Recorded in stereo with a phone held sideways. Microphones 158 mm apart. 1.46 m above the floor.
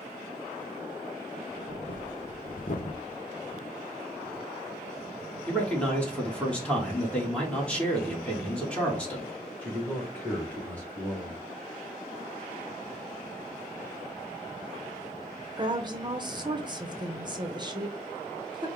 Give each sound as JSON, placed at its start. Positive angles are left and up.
{"t": 1.5, "sound": "breathing", "side_deg": 55, "distance_m": 0.6}
{"t": 5.5, "sound": "a man speaking", "side_deg": 5, "distance_m": 1.3}
{"t": 9.6, "sound": "a man speaking", "side_deg": 10, "distance_m": 2.0}
{"t": 15.6, "sound": "a woman speaking", "side_deg": -30, "distance_m": 0.8}